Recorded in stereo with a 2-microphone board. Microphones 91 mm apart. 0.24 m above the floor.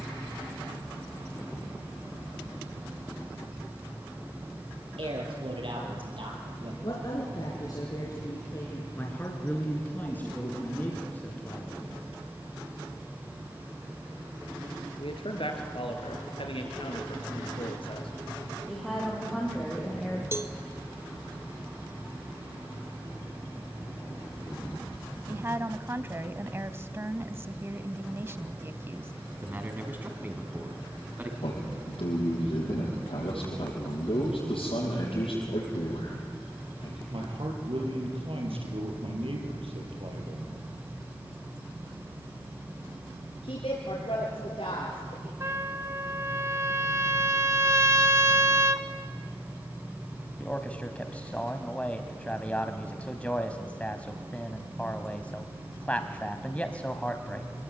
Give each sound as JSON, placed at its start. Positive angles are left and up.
{"t": 5.0, "sound": "a man speaking", "side_deg": -70, "distance_m": 6.5}
{"t": 6.8, "sound": "a woman speaking", "side_deg": 45, "distance_m": 4.0}
{"t": 8.9, "sound": "a man speaking", "side_deg": 20, "distance_m": 3.5}
{"t": 15.0, "sound": "a man speaking", "side_deg": 75, "distance_m": 3.5}
{"t": 18.7, "sound": "a woman speaking", "side_deg": 0, "distance_m": 8.0}
{"t": 20.3, "sound": "a cowbell", "side_deg": -30, "distance_m": 1.5}
{"t": 25.3, "sound": "a woman speaking", "side_deg": -25, "distance_m": 1.2}
{"t": 29.4, "sound": "a man speaking", "side_deg": -20, "distance_m": 2.0}
{"t": 31.4, "sound": "a man speaking", "side_deg": 80, "distance_m": 8.5}
{"t": 37.1, "sound": "a man speaking", "side_deg": -80, "distance_m": 6.5}
{"t": 43.4, "sound": "a woman speaking", "side_deg": 75, "distance_m": 5.0}
{"t": 45.4, "sound": "a trumpet", "side_deg": -30, "distance_m": 1.1}
{"t": 50.4, "sound": "a man speaking", "side_deg": 15, "distance_m": 1.2}